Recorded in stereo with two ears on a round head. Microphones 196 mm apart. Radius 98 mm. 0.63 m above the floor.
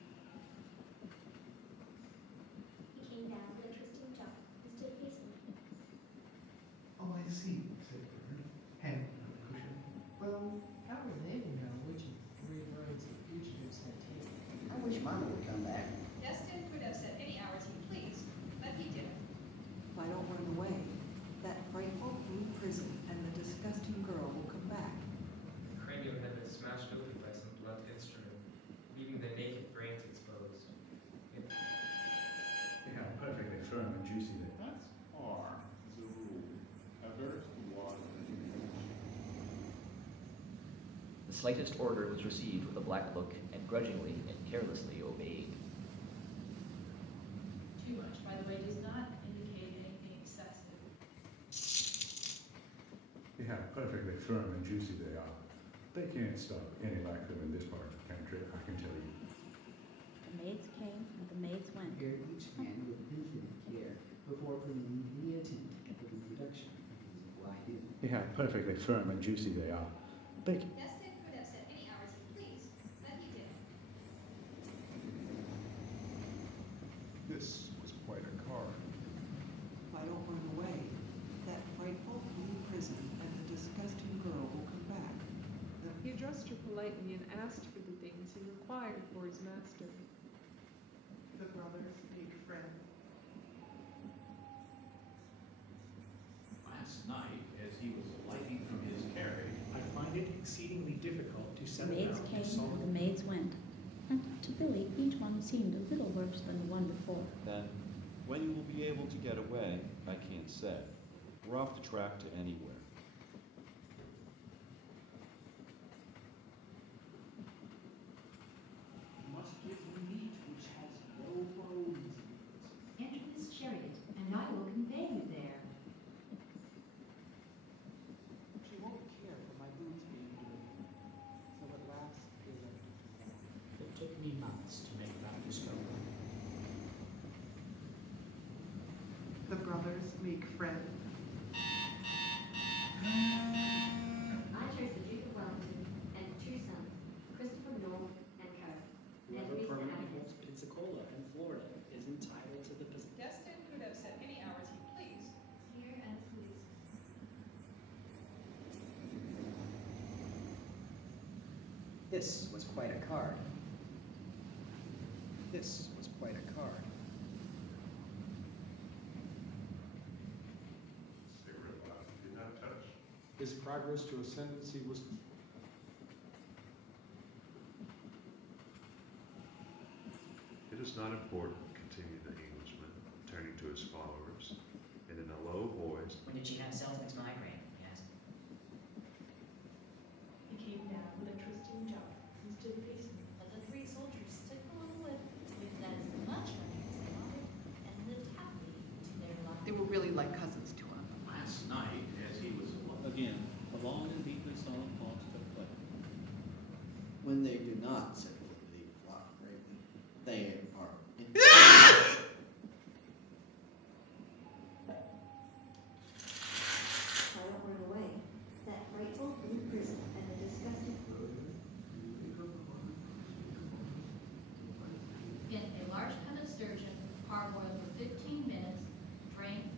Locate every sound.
3.0 s a woman speaking: 75° left (ahead or behind), 4 m
7.0 s a man speaking: 60° left (ahead or behind), 4.5 m
10.9 s a woman speaking: 25° left (ahead or behind), 4 m
14.7 s a man speaking: 20° left (ahead or behind), 1.6 m
16.2 s a woman speaking: 35° left (ahead or behind), 3.5 m
20.0 s a woman speaking: 25° left (ahead or behind), 1.4 m
25.6 s a man speaking: 50° left (ahead or behind), 3.5 m
31.5 s a violin: 40° left (ahead or behind), 3 m
32.9 s a man speaking: 60° left (ahead or behind), 2 m
34.6 s a man speaking: 30° left (ahead or behind), 0.9 m
41.3 s a man speaking: 10° right (ahead or behind), 0.8 m
47.8 s a woman speaking: 70° left (ahead or behind), 3 m
51.5 s a dropped coin: 30° left (ahead or behind), 0.6 m
53.4 s a man speaking: 15° right (ahead or behind), 1.2 m
60.3 s a woman speaking: 10° left (ahead or behind), 0.6 m
61.7 s a man speaking: 55° left (ahead or behind), 4 m
68.0 s a man speaking: 25° right (ahead or behind), 0.5 m
70.8 s a woman speaking: 50° left (ahead or behind), 2.0 m
77.3 s a man speaking: 10° right (ahead or behind), 0.8 m
79.9 s a woman speaking: 30° right (ahead or behind), 0.9 m
86.0 s a woman speaking: 5° left (ahead or behind), 0.6 m
91.4 s a woman speaking: 75° left (ahead or behind), 4.5 m
96.6 s a man speaking: 30° left (ahead or behind), 1.8 m
99.7 s a man speaking: 30° left (ahead or behind), 1.3 m
101.8 s a woman speaking: 40° left (ahead or behind), 0.8 m
107.5 s a man speaking: 25° right (ahead or behind), 0.6 m
114.0 s a gunshot: 50° left (ahead or behind), 1.0 m
119.1 s a man speaking: 30° left (ahead or behind), 1.1 m
123.0 s a woman speaking: 40° left (ahead or behind), 4.5 m
128.6 s a woman speaking: 15° left (ahead or behind), 1.3 m
133.8 s a man speaking: 15° right (ahead or behind), 1.6 m
139.5 s a woman speaking: 5° left (ahead or behind), 1.5 m
141.5 s an alarm clock: 80° left, 4 m
142.9 s a phone buzzing: 60° left (ahead or behind), 3.5 m
144.5 s a woman speaking: 40° left (ahead or behind), 1.8 m
149.3 s a man speaking: 50° left (ahead or behind), 1.6 m
153.2 s a woman speaking: 40° left (ahead or behind), 3.5 m
155.5 s a woman speaking: 80° left, 5 m
162.1 s a man speaking: 10° left (ahead or behind), 1.1 m
165.5 s a man speaking: 40° left (ahead or behind), 0.7 m
171.3 s a man speaking: 70° left (ahead or behind), 3.5 m
173.4 s a man speaking: 5° left (ahead or behind), 1.6 m
175.1 s a snare drum: 20° left (ahead or behind), 0.9 m
180.7 s a man speaking: 10° left (ahead or behind), 1.5 m
186.2 s a man speaking: 50° left (ahead or behind), 2.5 m
190.5 s a woman speaking: 35° left (ahead or behind), 3.5 m
193.4 s a woman speaking: 5° left (ahead or behind), 3.5 m
199.7 s a woman speaking: 45° right (ahead or behind), 0.9 m
201.2 s a man speaking: 70° left (ahead or behind), 4.5 m
203.0 s a man speaking: 35° left (ahead or behind), 0.6 m
207.2 s a man speaking: 30° left (ahead or behind), 1.0 m
211.3 s a scream: 40° left (ahead or behind), 1.2 m
214.9 s crumpling: centre (ahead or behind), 1.8 m
217.3 s a woman speaking: 40° left (ahead or behind), 1.6 m
221.0 s a man speaking: 65° left (ahead or behind), 3 m
225.5 s a woman speaking: 65° left (ahead or behind), 4.5 m